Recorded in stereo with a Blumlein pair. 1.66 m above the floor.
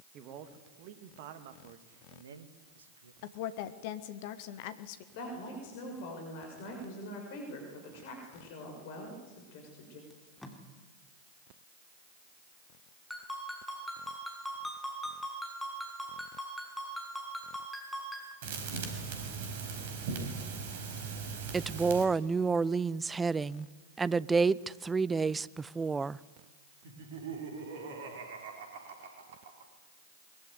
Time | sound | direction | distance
0.1 | a man speaking | 35° right | 2.5 m
3.2 | a woman speaking | 50° left | 1.6 m
5.1 | a woman speaking | 50° left | 6.5 m
10.1 | tape being pulled | 10° left | 3.5 m
13.1 | a ringtone | 5° left | 7 m
18.4 | a thud | 55° right | 4.5 m
21.5 | a woman speaking | 15° right | 0.6 m
26.8 | laughter | 60° right | 5.5 m